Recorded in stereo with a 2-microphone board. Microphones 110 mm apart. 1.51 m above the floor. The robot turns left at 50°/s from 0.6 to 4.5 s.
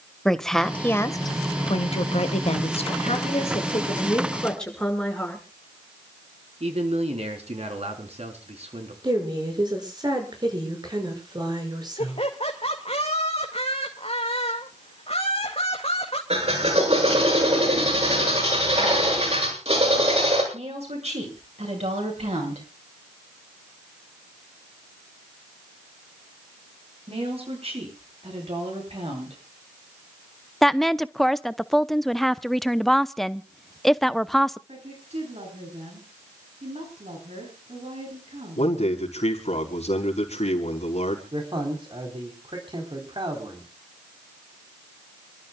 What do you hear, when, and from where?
0.2 s a woman speaking: 175° left, 1.6 m; by 2.9 s 60° left, 1.6 m
3.0 s a woman speaking: 80° left, 6.5 m; by 5.4 s 10° left, 6.5 m
6.6 s a man speaking: 75° right (ahead or behind), 4 m
9.0 s a woman speaking: 40° right (ahead or behind), 6.5 m
12.0 s laughter: 65° left (ahead or behind), 2 m
16.3 s a drill: 70° right (ahead or behind), 7.5 m
20.5 s a woman speaking: 80° right, 7.5 m
27.1 s a woman speaking: 60° right (ahead or behind), 9.5 m
30.6 s a woman speaking: centre (ahead or behind), 0.7 m
34.7 s a woman speaking: 90° right, 9.5 m
38.6 s a man speaking: 80° left, 4.5 m
41.3 s a man speaking: 50° right (ahead or behind), 4 m